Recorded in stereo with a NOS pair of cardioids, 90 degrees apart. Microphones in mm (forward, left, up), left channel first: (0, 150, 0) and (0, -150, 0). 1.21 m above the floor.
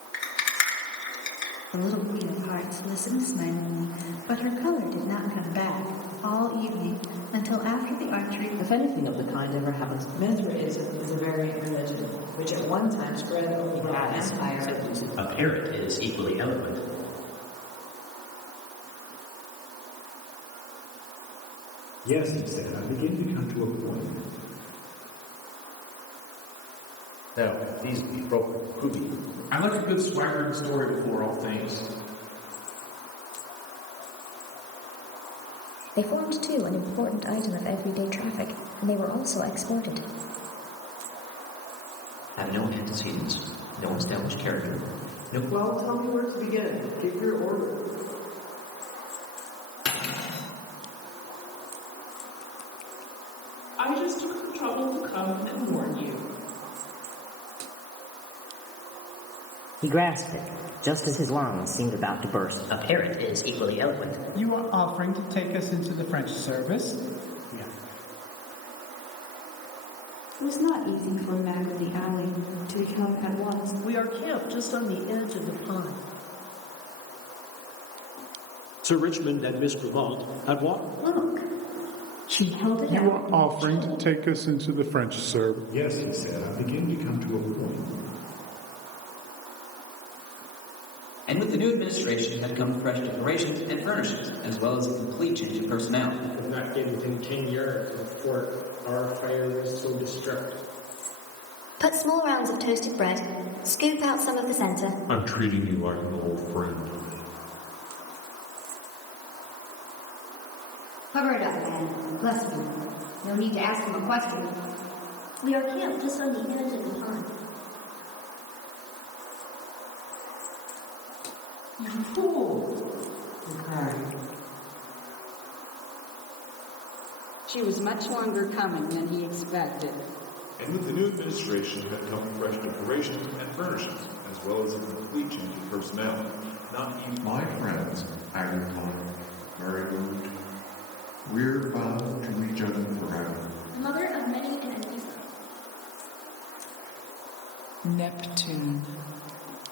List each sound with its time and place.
0.1 s a rattle: 60° left, 2 m
1.7 s a woman speaking: 60° left, 1.7 m
8.6 s a woman speaking: 55° left, 0.9 m
10.2 s a woman speaking: 70° left, 2.5 m
13.8 s a man speaking: 65° left, 1.4 m
15.2 s a man speaking: 65° left, 2.5 m
22.1 s a man speaking: 70° left, 1.5 m
27.4 s a man speaking: 60° left, 1.5 m
29.5 s a man speaking: 60° left, 2 m
36.0 s a woman speaking: 35° left, 0.9 m
42.4 s a man speaking: 70° left, 1.8 m
45.5 s a woman speaking: 70° left, 1.6 m
49.9 s cutlery clinking: 55° left, 2.0 m
53.8 s a woman speaking: 65° left, 2.5 m
59.8 s a man speaking: 5° left, 0.5 m
62.7 s a man speaking: 55° left, 1.3 m
64.3 s a man speaking: 40° left, 1.2 m
70.4 s a woman speaking: 70° left, 1.5 m
73.8 s a woman speaking: 45° left, 1.1 m
78.8 s a man speaking: 50° left, 0.9 m
81.0 s a woman speaking: 45° left, 1.4 m
82.9 s a man speaking: 40° right, 0.5 m
85.7 s a man speaking: 65° left, 1.8 m
91.3 s a man speaking: 65° left, 2.5 m
96.2 s a man speaking: 60° left, 2.5 m
101.8 s a woman speaking: 55° left, 1.3 m
105.1 s a man speaking: 50° left, 1.2 m
111.1 s a woman speaking: 60° left, 2 m
115.4 s a woman speaking: 65° left, 3 m
121.8 s a woman speaking: 65° left, 3 m
127.5 s a woman speaking: 60° left, 1.1 m
130.6 s a man speaking: 60° left, 1.3 m
137.2 s a man speaking: 65° left, 2.5 m
143.7 s a woman speaking: 60° left, 2.5 m
147.8 s a woman speaking: 70° left, 0.7 m